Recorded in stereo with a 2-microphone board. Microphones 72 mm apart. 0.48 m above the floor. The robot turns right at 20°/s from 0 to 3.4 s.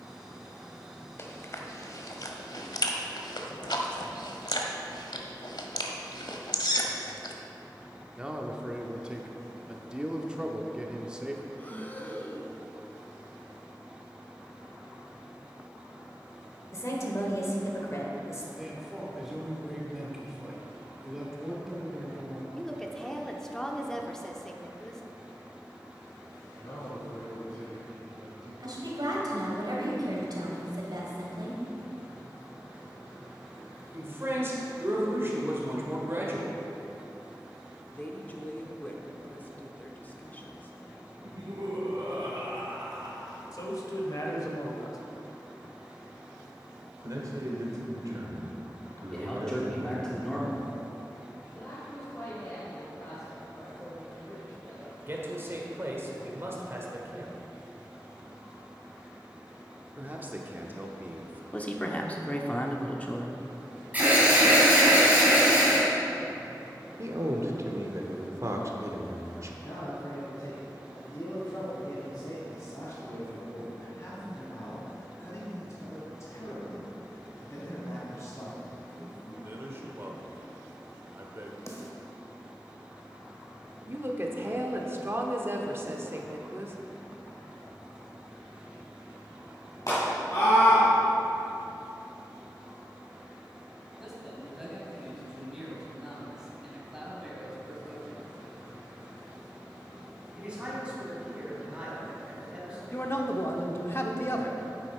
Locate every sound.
1.2 s chewing: 35° left (ahead or behind), 0.9 m; by 7.4 s 80° left, 0.9 m
8.2 s a man speaking: 15° right (ahead or behind), 0.7 m
11.6 s breathing: 25° left (ahead or behind), 0.9 m
16.7 s a woman speaking: 40° left (ahead or behind), 1.6 m
18.6 s a man speaking: 5° right (ahead or behind), 1.3 m
22.5 s a woman speaking: 5° left (ahead or behind), 0.8 m
26.6 s a man speaking: 70° left (ahead or behind), 3.5 m
28.6 s a woman speaking: 70° right (ahead or behind), 2 m
33.9 s a man speaking: 35° right (ahead or behind), 1.9 m
37.9 s a woman speaking: 25° left (ahead or behind), 0.9 m
41.2 s laughter: 75° right (ahead or behind), 3.5 m
43.5 s a man speaking: 55° left (ahead or behind), 1.6 m
47.0 s a man speaking: 55° right (ahead or behind), 1.6 m
49.1 s a man speaking: 10° left (ahead or behind), 1.3 m
51.5 s a woman speaking: 35° left (ahead or behind), 2.0 m
55.0 s a man speaking: 35° right (ahead or behind), 1.5 m
60.0 s a man speaking: 25° right (ahead or behind), 0.9 m
61.5 s a man speaking: 20° left (ahead or behind), 0.8 m
63.9 s an alarm: 25° right (ahead or behind), 3 m
67.0 s a man speaking: 45° right (ahead or behind), 1.0 m
69.6 s a man speaking: 65° left (ahead or behind), 3 m
72.5 s a man speaking: 40° left (ahead or behind), 3.5 m
79.4 s a man speaking: 35° right (ahead or behind), 1.2 m
81.7 s a snare drum: 40° left (ahead or behind), 1.0 m
83.9 s a woman speaking: 35° right (ahead or behind), 0.9 m
89.9 s a scream: 55° left (ahead or behind), 3 m
94.0 s a man speaking: 5° right (ahead or behind), 3 m
100.3 s a man speaking: 15° right (ahead or behind), 3 m
102.9 s a man speaking: 35° left (ahead or behind), 0.8 m